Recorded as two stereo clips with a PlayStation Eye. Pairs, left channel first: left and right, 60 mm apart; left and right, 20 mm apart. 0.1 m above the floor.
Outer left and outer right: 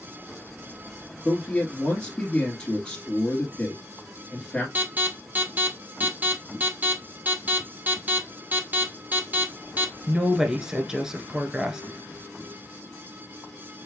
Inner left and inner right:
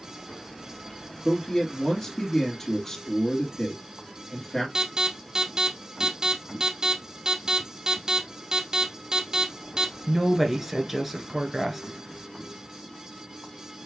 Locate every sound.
1.2 s a man speaking: 20° left (ahead or behind), 1.5 m
4.8 s an alarm: 30° right (ahead or behind), 0.9 m
10.1 s a woman speaking: 15° right (ahead or behind), 1.2 m